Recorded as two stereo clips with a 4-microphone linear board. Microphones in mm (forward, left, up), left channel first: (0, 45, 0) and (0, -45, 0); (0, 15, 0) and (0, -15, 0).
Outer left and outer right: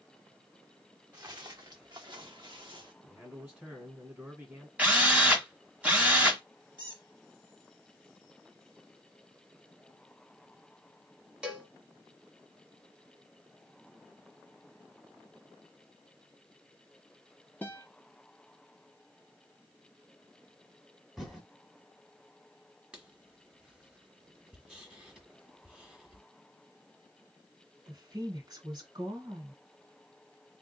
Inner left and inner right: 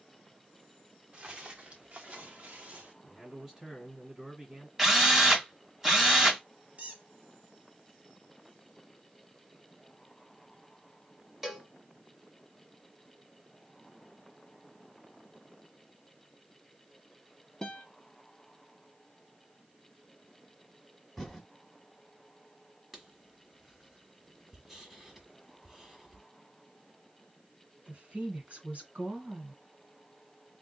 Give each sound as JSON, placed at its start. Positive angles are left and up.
{"t": 1.1, "sound": "footsteps", "side_deg": -40, "distance_m": 1.5}
{"t": 3.0, "sound": "a man speaking", "side_deg": -25, "distance_m": 1.9}
{"t": 4.8, "sound": "a drill", "side_deg": -15, "distance_m": 1.6}
{"t": 6.8, "sound": "a squeak", "side_deg": -55, "distance_m": 2.0}
{"t": 11.4, "sound": "a cowbell", "side_deg": -10, "distance_m": 1.1}
{"t": 17.6, "sound": "a guitar", "side_deg": 20, "distance_m": 1.0}
{"t": 21.2, "sound": "typing on a keyboard", "side_deg": 0, "distance_m": 1.5}
{"t": 22.9, "sound": "writing", "side_deg": -10, "distance_m": 1.4}
{"t": 27.9, "sound": "a woman speaking", "side_deg": -55, "distance_m": 2.0}